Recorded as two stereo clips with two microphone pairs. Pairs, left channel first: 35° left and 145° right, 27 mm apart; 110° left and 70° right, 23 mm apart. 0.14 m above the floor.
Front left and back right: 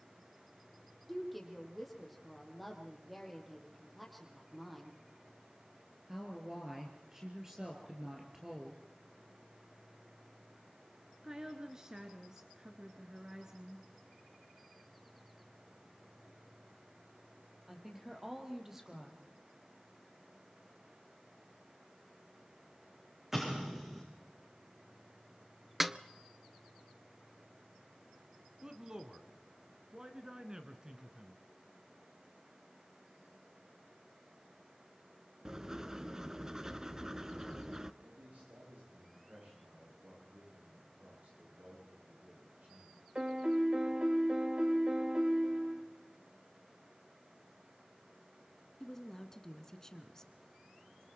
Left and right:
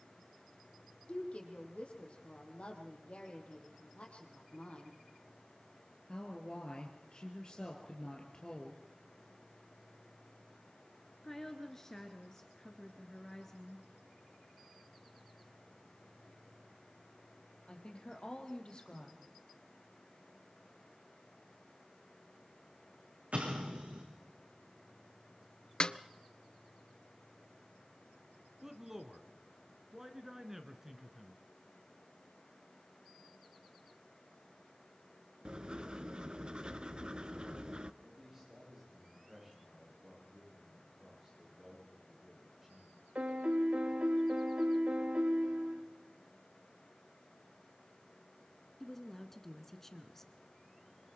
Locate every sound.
1.1 s a woman speaking: 130° left, 4 m
6.1 s a woman speaking: 150° left, 2 m
11.2 s a woman speaking: 165° left, 1.5 m
17.7 s a woman speaking: 145° left, 3 m
23.3 s an explosion: 65° right, 4.5 m
25.8 s a snare drum: 140° left, 0.5 m
28.6 s a man speaking: 125° right, 1.6 m
35.5 s writing: 85° right, 0.7 m
38.0 s a man speaking: 145° right, 9.5 m
43.1 s a piano: 85° right, 3 m
48.8 s a woman speaking: 65° left, 1.1 m